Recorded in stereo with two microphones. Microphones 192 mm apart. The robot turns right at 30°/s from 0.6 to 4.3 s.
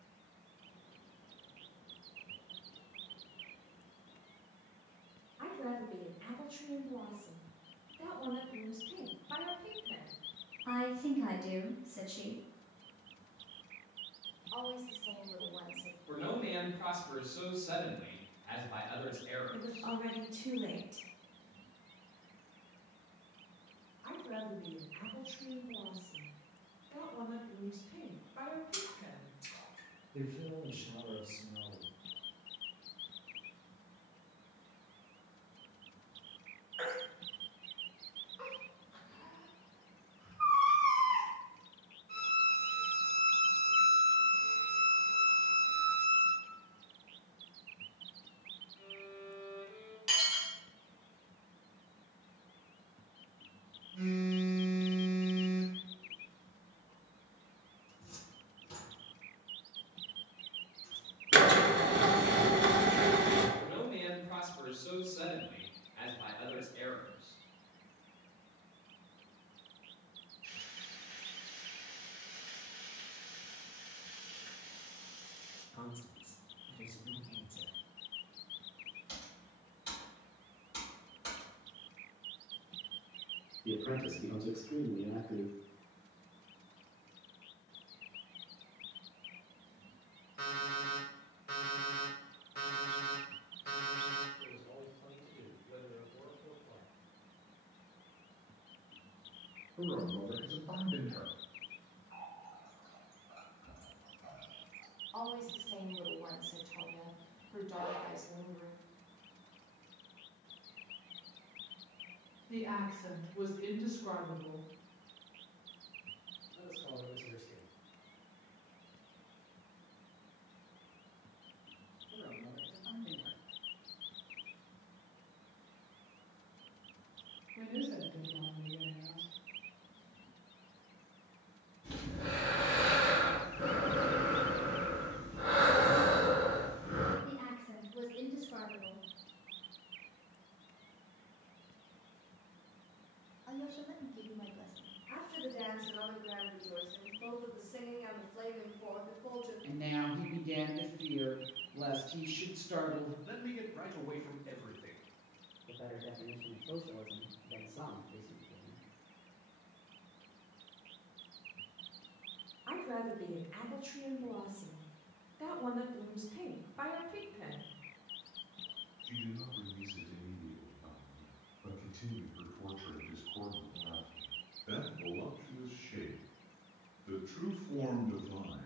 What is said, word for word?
I'd rather be an apple tree in blossom, that one that blooms pink by our pig pen. I think I do, said she. Always the same little one, said For no Peter. man prospers so suddenly as by others' It was errors. already too late. I'd rather be an apple tree in blossom, that one that blooms pink by our pig pen. They fell in a shower of snow. For no man prospers so suddenly as by others' errors. Content. There's no answer. The apprentice becomes extremely active. There was always plenty to do, whether at work or play. The road mower has abandoned her. Always the same little one, said Tonya, her dark eyes lingering. The accent was indescribable. Let us call it a misunderstanding. The road mower has abandoned her. When is that deadline, may I ask? The accent was indescribable. Alyosha, let me give you my blessing. After the dance and other grand rejoicings, both of the singing and the flaming forth, Effulgent. And now he began to fear lest he should startle. Then we get right away from everything. A better definition of socialism than some recently given. I'd rather be an apple tree in blossom, that one that blooms pink by our pig pen. She did not release it immediately, however, but continued her torture of discordant laughter. That voluptuous shape, the true form divine,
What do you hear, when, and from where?
5.4 s a woman speaking: 25° right (ahead or behind), 1.0 m
10.7 s a woman speaking: centre (ahead or behind), 1.2 m
14.5 s a woman speaking: 5° right (ahead or behind), 0.7 m
16.1 s a man speaking: 50° left (ahead or behind), 1.3 m
19.5 s a woman speaking: 35° right (ahead or behind), 0.7 m
24.0 s a woman speaking: 65° left (ahead or behind), 2.0 m
28.7 s a splash: 55° left (ahead or behind), 1.9 m
30.1 s a man speaking: 45° right (ahead or behind), 0.7 m
36.8 s a baby crying: 5° left (ahead or behind), 0.7 m
42.1 s a violin: 50° left (ahead or behind), 1.4 m
48.8 s a violin: 70° left (ahead or behind), 1.5 m
50.1 s dishes clattering: centre (ahead or behind), 0.6 m
53.9 s a phone buzzing: 85° left, 1.7 m
57.9 s a cupboard door: 50° left (ahead or behind), 1.6 m
61.3 s a drill: 65° right (ahead or behind), 0.5 m
63.6 s a man speaking: 55° left (ahead or behind), 1.7 m
70.4 s frying: 50° right (ahead or behind), 0.9 m
75.7 s a woman speaking: 25° left (ahead or behind), 0.5 m
79.1 s typing on a keyboard: 60° left (ahead or behind), 1.9 m
83.6 s a man speaking: 50° right (ahead or behind), 1.4 m
90.4 s an alarm clock: 50° left (ahead or behind), 1.2 m
94.4 s a man speaking: 50° left (ahead or behind), 1.6 m
99.8 s a man speaking: 15° right (ahead or behind), 0.9 m
102.1 s a running tap: 80° left, 1.3 m
105.1 s a woman speaking: centre (ahead or behind), 0.9 m
107.7 s a zipper: 25° right (ahead or behind), 0.6 m
112.5 s a woman speaking: 40° left (ahead or behind), 1.0 m
116.5 s a man speaking: 55° left (ahead or behind), 1.7 m
122.1 s a man speaking: 20° left (ahead or behind), 1.1 m
127.6 s a woman speaking: 60° right (ahead or behind), 0.9 m
131.8 s breathing: 70° left (ahead or behind), 1.9 m
137.2 s a woman speaking: 40° left (ahead or behind), 0.6 m
143.5 s a woman speaking: 15° left (ahead or behind), 0.6 m
145.1 s a woman speaking: 35° left (ahead or behind), 1.6 m
149.6 s a woman speaking: 50° right (ahead or behind), 0.6 m
153.2 s a man speaking: 15° left (ahead or behind), 0.7 m
155.7 s a man speaking: 45° left (ahead or behind), 1.6 m
162.7 s a woman speaking: 5° right (ahead or behind), 0.7 m
169.1 s a man speaking: 20° right (ahead or behind), 1.3 m
174.7 s a man speaking: 55° right (ahead or behind), 1.2 m